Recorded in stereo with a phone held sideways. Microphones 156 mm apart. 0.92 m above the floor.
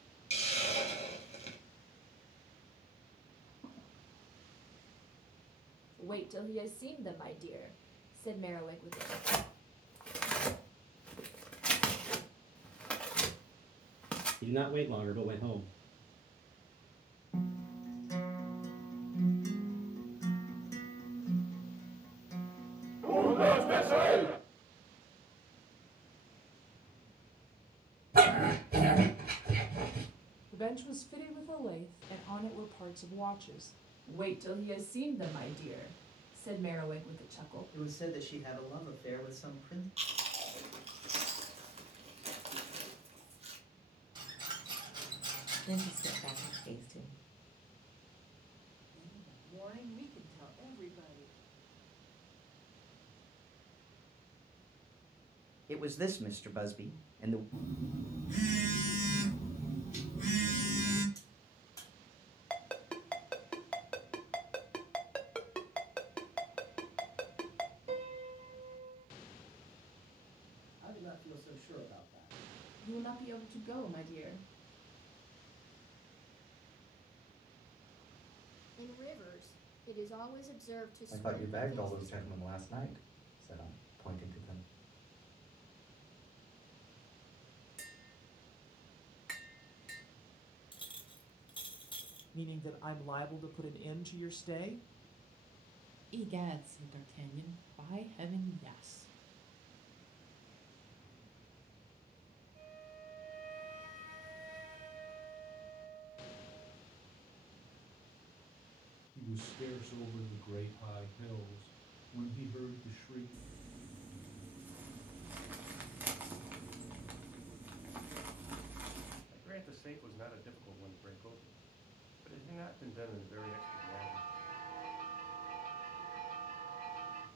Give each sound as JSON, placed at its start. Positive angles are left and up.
{"t": 0.3, "sound": "a hiss", "side_deg": 40, "distance_m": 0.9}
{"t": 3.2, "sound": "footsteps", "side_deg": 50, "distance_m": 2.0}
{"t": 6.0, "sound": "a woman speaking", "side_deg": 25, "distance_m": 0.8}
{"t": 8.9, "sound": "tearing paper", "side_deg": 5, "distance_m": 0.6}
{"t": 14.4, "sound": "a man speaking", "side_deg": -60, "distance_m": 0.6}
{"t": 17.3, "sound": "a guitar", "side_deg": 20, "distance_m": 1.0}
{"t": 23.0, "sound": "a shout", "side_deg": -10, "distance_m": 0.6}
{"t": 28.1, "sound": "a dog barking", "side_deg": -65, "distance_m": 1.7}
{"t": 30.5, "sound": "a woman speaking", "side_deg": 25, "distance_m": 0.8}
{"t": 34.1, "sound": "a woman speaking", "side_deg": -20, "distance_m": 2.0}
{"t": 37.7, "sound": "a man speaking", "side_deg": 20, "distance_m": 1.9}
{"t": 40.0, "sound": "chewing", "side_deg": -40, "distance_m": 0.8}
{"t": 44.1, "sound": "a squeak", "side_deg": -25, "distance_m": 1.1}
{"t": 45.7, "sound": "a woman speaking", "side_deg": 50, "distance_m": 1.1}
{"t": 48.9, "sound": "a woman speaking", "side_deg": 0, "distance_m": 2.0}
{"t": 55.7, "sound": "a man speaking", "side_deg": -15, "distance_m": 0.7}
{"t": 57.5, "sound": "a phone buzzing", "side_deg": 50, "distance_m": 1.5}
{"t": 61.1, "sound": "a crack", "side_deg": 20, "distance_m": 1.3}
{"t": 62.5, "sound": "a ringtone", "side_deg": 5, "distance_m": 0.6}
{"t": 67.9, "sound": "a piano", "side_deg": -40, "distance_m": 0.7}
{"t": 70.8, "sound": "a man speaking", "side_deg": -65, "distance_m": 1.8}
{"t": 72.8, "sound": "a woman speaking", "side_deg": 60, "distance_m": 1.8}
{"t": 78.8, "sound": "a woman speaking", "side_deg": 20, "distance_m": 0.7}
{"t": 81.1, "sound": "a man speaking", "side_deg": 25, "distance_m": 1.8}
{"t": 87.8, "sound": "tapping", "side_deg": 5, "distance_m": 1.9}
{"t": 90.7, "sound": "a clink", "side_deg": 30, "distance_m": 0.5}
{"t": 92.3, "sound": "a man speaking", "side_deg": 25, "distance_m": 0.5}
{"t": 96.1, "sound": "a woman speaking", "side_deg": -45, "distance_m": 0.6}
{"t": 102.5, "sound": "a flute", "side_deg": -50, "distance_m": 1.1}
{"t": 109.2, "sound": "a man speaking", "side_deg": 20, "distance_m": 1.3}
{"t": 113.3, "sound": "crumpling", "side_deg": -10, "distance_m": 0.9}
{"t": 119.3, "sound": "a man speaking", "side_deg": -5, "distance_m": 1.1}
{"t": 123.4, "sound": "a bell", "side_deg": -55, "distance_m": 1.2}